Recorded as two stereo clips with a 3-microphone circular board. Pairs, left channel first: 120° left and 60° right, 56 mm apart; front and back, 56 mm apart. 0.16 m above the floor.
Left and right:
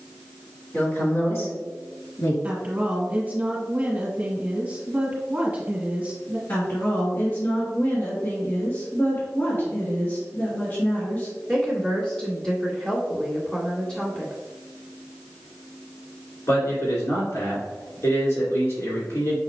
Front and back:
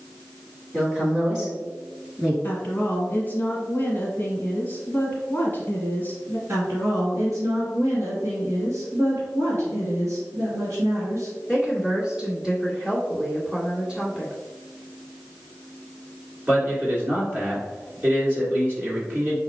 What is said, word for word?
You'll come, Lois? Maybe. After all, it's not when a thing is, but what it is. After all, it's not when a thing is, but what it is that much matters. They conversed and differed healthily upon other topics. But if it is not that, it is at least a repeated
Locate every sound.
0.7 s a woman speaking: 115° left, 1.4 m; by 2.3 s 105° left, 2.5 m
2.4 s a woman speaking: 20° right, 1.3 m
6.5 s a woman speaking: 155° left, 1.6 m
11.5 s a woman speaking: 150° left, 1.7 m
16.5 s a man speaking: 130° left, 1.8 m